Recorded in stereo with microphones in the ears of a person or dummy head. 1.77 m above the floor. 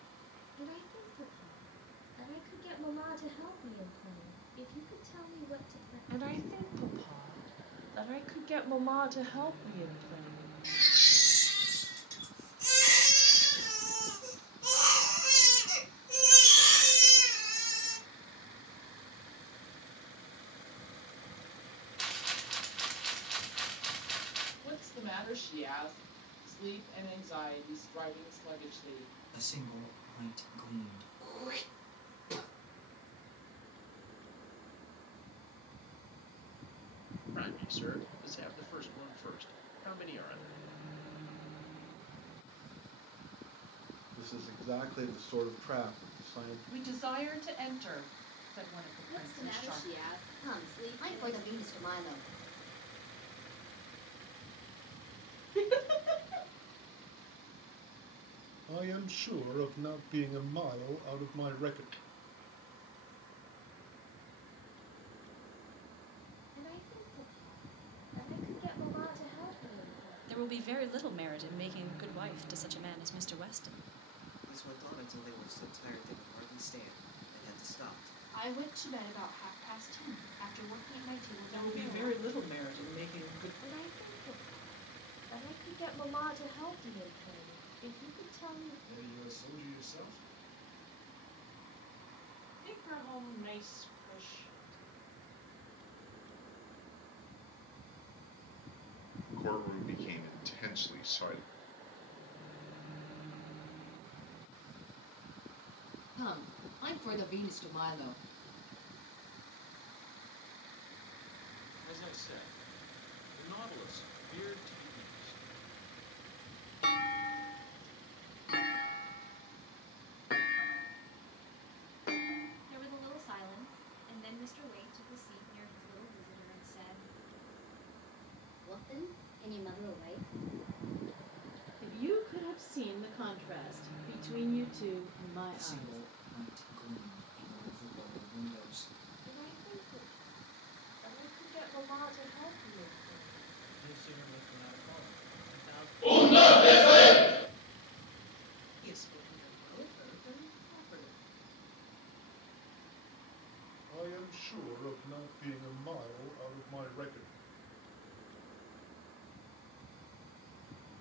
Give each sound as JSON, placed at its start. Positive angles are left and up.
{"t": 0.6, "sound": "a woman speaking", "side_deg": 70, "distance_m": 1.9}
{"t": 6.1, "sound": "a woman speaking", "side_deg": -60, "distance_m": 0.6}
{"t": 10.6, "sound": "a baby crying", "side_deg": 20, "distance_m": 3.5}
{"t": 22.0, "sound": "a rattle", "side_deg": 0, "distance_m": 0.7}
{"t": 24.6, "sound": "a woman speaking", "side_deg": 20, "distance_m": 2.0}
{"t": 29.3, "sound": "a man speaking", "side_deg": 55, "distance_m": 1.9}
{"t": 31.2, "sound": "throat clearing", "side_deg": 10, "distance_m": 2.5}
{"t": 37.4, "sound": "a man speaking", "side_deg": 50, "distance_m": 0.6}
{"t": 44.2, "sound": "a man speaking", "side_deg": -40, "distance_m": 0.6}
{"t": 46.7, "sound": "a woman speaking", "side_deg": -10, "distance_m": 1.4}
{"t": 49.1, "sound": "a woman speaking", "side_deg": 40, "distance_m": 3.0}
{"t": 50.4, "sound": "a woman speaking", "side_deg": 20, "distance_m": 1.0}
{"t": 55.5, "sound": "a giggle", "side_deg": 5, "distance_m": 1.2}
{"t": 58.7, "sound": "a man speaking", "side_deg": -50, "distance_m": 0.6}
{"t": 61.9, "sound": "tapping", "side_deg": -5, "distance_m": 3.0}
{"t": 66.5, "sound": "a woman speaking", "side_deg": 25, "distance_m": 2.0}
{"t": 70.3, "sound": "a woman speaking", "side_deg": -80, "distance_m": 0.5}
{"t": 74.5, "sound": "a man speaking", "side_deg": 60, "distance_m": 0.8}
{"t": 78.3, "sound": "a woman speaking", "side_deg": 25, "distance_m": 1.1}
{"t": 81.5, "sound": "a woman speaking", "side_deg": 40, "distance_m": 1.0}
{"t": 83.6, "sound": "a woman speaking", "side_deg": 20, "distance_m": 0.7}
{"t": 88.8, "sound": "a man speaking", "side_deg": 55, "distance_m": 2.0}
{"t": 92.6, "sound": "a woman speaking", "side_deg": 10, "distance_m": 1.8}
{"t": 99.3, "sound": "a man speaking", "side_deg": 65, "distance_m": 0.8}
{"t": 106.2, "sound": "a woman speaking", "side_deg": 60, "distance_m": 1.3}
{"t": 111.8, "sound": "a man speaking", "side_deg": 80, "distance_m": 0.7}
{"t": 116.8, "sound": "a clunk", "side_deg": 55, "distance_m": 0.6}
{"t": 122.7, "sound": "a woman speaking", "side_deg": 0, "distance_m": 2.5}
{"t": 128.6, "sound": "a woman speaking", "side_deg": 25, "distance_m": 3.0}
{"t": 131.8, "sound": "a woman speaking", "side_deg": -5, "distance_m": 2.5}
{"t": 135.5, "sound": "a man speaking", "side_deg": 5, "distance_m": 0.7}
{"t": 139.2, "sound": "a woman speaking", "side_deg": 45, "distance_m": 2.5}
{"t": 143.8, "sound": "a man speaking", "side_deg": 65, "distance_m": 1.7}
{"t": 146.0, "sound": "a shout", "side_deg": 35, "distance_m": 0.6}
{"t": 148.8, "sound": "a woman speaking", "side_deg": 60, "distance_m": 1.0}
{"t": 153.9, "sound": "a man speaking", "side_deg": 20, "distance_m": 3.5}